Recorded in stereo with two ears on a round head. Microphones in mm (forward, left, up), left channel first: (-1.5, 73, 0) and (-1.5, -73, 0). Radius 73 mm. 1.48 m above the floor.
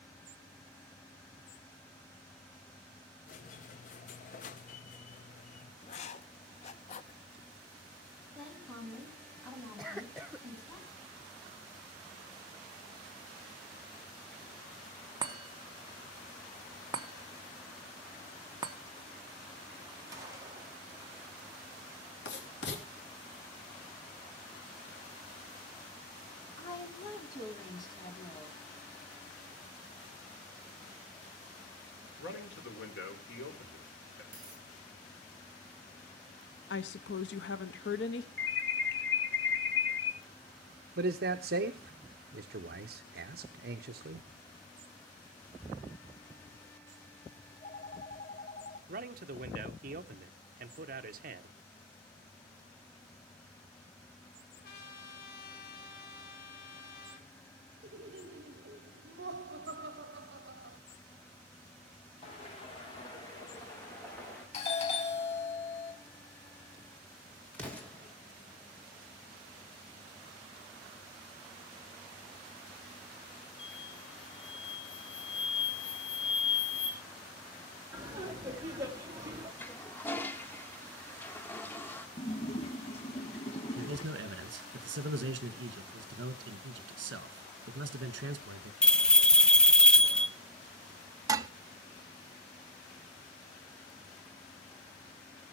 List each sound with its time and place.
3.3 s a squeak: 50° left (ahead or behind), 0.7 m
5.8 s writing: 40° left (ahead or behind), 0.6 m
8.3 s a woman speaking: 10° right (ahead or behind), 8 m
9.8 s a cough: centre (ahead or behind), 0.5 m
15.2 s a chime: 25° right (ahead or behind), 1.3 m
20.1 s a gunshot: 20° right (ahead or behind), 1.7 m
22.2 s writing: 80° left, 3 m
26.6 s a woman speaking: 25° left (ahead or behind), 3 m
32.2 s a man speaking: 80° left, 4 m
34.3 s a dropped coin: 25° right (ahead or behind), 9 m
36.7 s a woman speaking: 75° left (ahead or behind), 0.8 m
38.4 s an alarm: 75° left (ahead or behind), 1.7 m
41.0 s a man speaking: 65° right (ahead or behind), 0.7 m
47.4 s a phone ringing: 55° left (ahead or behind), 3 m
48.9 s a man speaking: 55° right (ahead or behind), 0.8 m
54.6 s a trumpet: 65° left (ahead or behind), 2.5 m
57.8 s laughter: 75° right (ahead or behind), 1.0 m
62.2 s footsteps: 40° left (ahead or behind), 5 m; by 64.4 s 5° left (ahead or behind), 5.5 m
64.5 s a doorbell: 40° left (ahead or behind), 2 m
67.5 s an explosion: 10° left (ahead or behind), 2.5 m
73.6 s an explosion: 80° left, 5 m
77.9 s laughter: 20° right (ahead or behind), 3 m
79.6 s a toilet flushing: 10° left (ahead or behind), 0.7 m
82.2 s a splash: 35° left (ahead or behind), 1.7 m
83.8 s a man speaking: 75° right (ahead or behind), 1.6 m
88.8 s a bell: 5° left (ahead or behind), 0.6 m
91.3 s dishes clattering: 20° right (ahead or behind), 0.5 m